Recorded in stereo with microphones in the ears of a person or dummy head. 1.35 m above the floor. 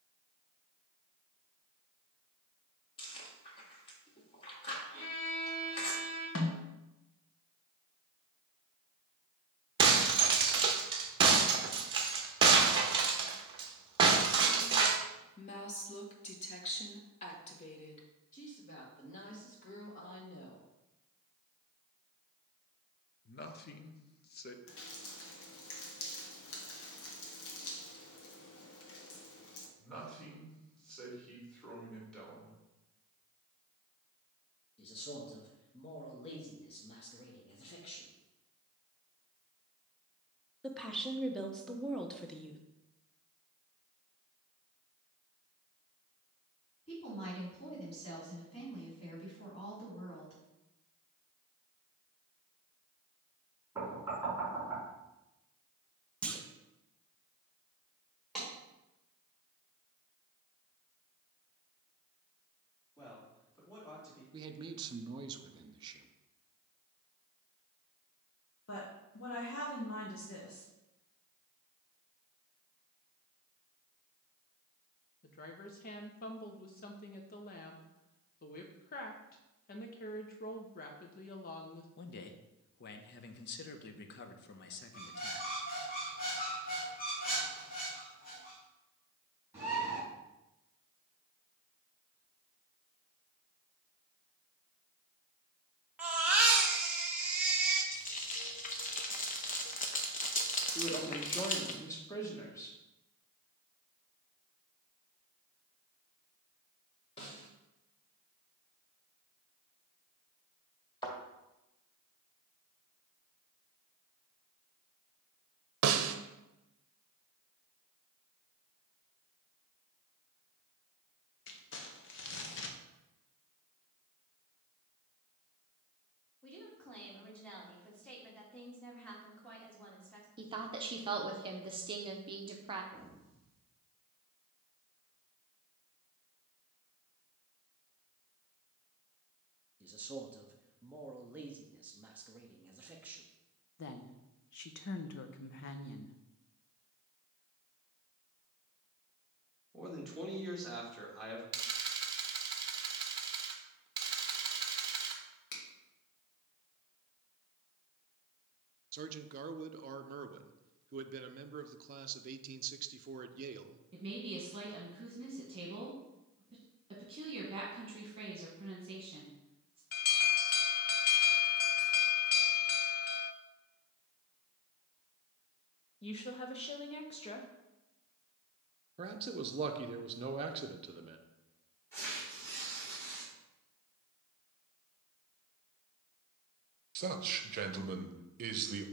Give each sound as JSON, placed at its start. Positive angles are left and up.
{"t": 3.0, "sound": "chewing", "side_deg": 30, "distance_m": 1.6}
{"t": 4.9, "sound": "a violin", "side_deg": -10, "distance_m": 3.0}
{"t": 6.3, "sound": "a snare drum", "side_deg": 80, "distance_m": 1.3}
{"t": 9.8, "sound": "breaking glass", "side_deg": -30, "distance_m": 0.8}
{"t": 15.4, "sound": "a woman speaking", "side_deg": 35, "distance_m": 1.1}
{"t": 18.3, "sound": "a woman speaking", "side_deg": 45, "distance_m": 1.4}
{"t": 23.2, "sound": "a man speaking", "side_deg": 50, "distance_m": 0.7}
{"t": 24.7, "sound": "dripping", "side_deg": 70, "distance_m": 1.2}
{"t": 29.8, "sound": "a man speaking", "side_deg": 5, "distance_m": 2.5}
{"t": 34.8, "sound": "a man speaking", "side_deg": 30, "distance_m": 1.1}
{"t": 40.6, "sound": "a woman speaking", "side_deg": 0, "distance_m": 0.8}
{"t": 46.9, "sound": "a woman speaking", "side_deg": 30, "distance_m": 3.5}
{"t": 53.8, "sound": "knocking", "side_deg": -10, "distance_m": 3.0}
{"t": 56.2, "sound": "a clunk", "side_deg": 5, "distance_m": 0.6}
{"t": 58.4, "sound": "a clap", "side_deg": 0, "distance_m": 3.0}
{"t": 63.0, "sound": "a man speaking", "side_deg": 20, "distance_m": 3.0}
{"t": 64.3, "sound": "a man speaking", "side_deg": -20, "distance_m": 0.5}
{"t": 68.7, "sound": "a woman speaking", "side_deg": 80, "distance_m": 1.1}
{"t": 75.2, "sound": "a woman speaking", "side_deg": 50, "distance_m": 0.8}
{"t": 82.0, "sound": "a man speaking", "side_deg": 55, "distance_m": 0.6}
{"t": 84.9, "sound": "a squeak", "side_deg": 45, "distance_m": 1.2}
{"t": 89.5, "sound": "a bird", "side_deg": -15, "distance_m": 3.0}
{"t": 96.0, "sound": "a baby crying", "side_deg": -10, "distance_m": 1.2}
{"t": 97.9, "sound": "frying", "side_deg": 45, "distance_m": 0.5}
{"t": 100.8, "sound": "a woman speaking", "side_deg": 15, "distance_m": 1.3}
{"t": 107.2, "sound": "a snare drum", "side_deg": 30, "distance_m": 1.6}
{"t": 111.0, "sound": "a thud", "side_deg": 20, "distance_m": 1.8}
{"t": 115.8, "sound": "a snare drum", "side_deg": -80, "distance_m": 0.7}
{"t": 121.5, "sound": "crumpling", "side_deg": 65, "distance_m": 0.7}
{"t": 126.4, "sound": "a woman speaking", "side_deg": 5, "distance_m": 2.0}
{"t": 130.4, "sound": "a woman speaking", "side_deg": -25, "distance_m": 0.8}
{"t": 132.9, "sound": "an explosion", "side_deg": -10, "distance_m": 1.7}
{"t": 139.8, "sound": "a man speaking", "side_deg": -5, "distance_m": 0.5}
{"t": 143.8, "sound": "a woman speaking", "side_deg": 65, "distance_m": 0.6}
{"t": 149.7, "sound": "a man speaking", "side_deg": 0, "distance_m": 1.6}
{"t": 151.5, "sound": "a camera shutter", "side_deg": -30, "distance_m": 0.8}
{"t": 155.5, "sound": "a finger snap", "side_deg": 70, "distance_m": 1.4}
{"t": 158.9, "sound": "a man speaking", "side_deg": -45, "distance_m": 0.5}
{"t": 163.9, "sound": "a woman speaking", "side_deg": -30, "distance_m": 1.5}
{"t": 169.9, "sound": "an alarm", "side_deg": 45, "distance_m": 0.5}
{"t": 176.0, "sound": "a woman speaking", "side_deg": 35, "distance_m": 0.8}
{"t": 179.0, "sound": "a man speaking", "side_deg": -35, "distance_m": 0.7}
{"t": 181.9, "sound": "tearing paper", "side_deg": 15, "distance_m": 2.5}
{"t": 186.9, "sound": "a man speaking", "side_deg": -50, "distance_m": 0.7}